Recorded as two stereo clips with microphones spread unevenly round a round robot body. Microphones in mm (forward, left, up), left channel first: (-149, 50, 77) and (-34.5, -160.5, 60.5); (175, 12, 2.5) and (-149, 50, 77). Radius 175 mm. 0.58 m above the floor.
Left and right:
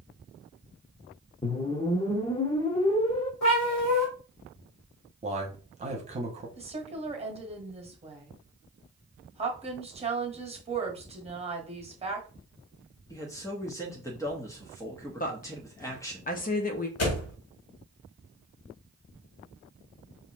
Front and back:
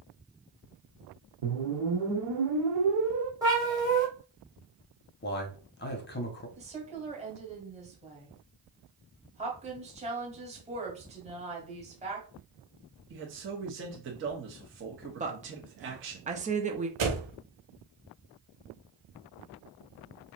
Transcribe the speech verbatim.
Why, I have come across... The circular ended in this way. Hopkins challenges Forbes to deny these facts. He had so resented the dullness of folk who were content with action. I say that we...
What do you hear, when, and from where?
1.4 s a whoosh: 170° right, 1.0 m
3.4 s a cat meowing: 90° left, 2 m
5.2 s a man speaking: 20° right, 1.1 m
6.6 s a woman speaking: 110° right, 1.6 m
13.1 s a man speaking: 175° right, 1.0 m
15.2 s a woman speaking: 100° left, 0.8 m
17.0 s a door slam: 135° left, 1.1 m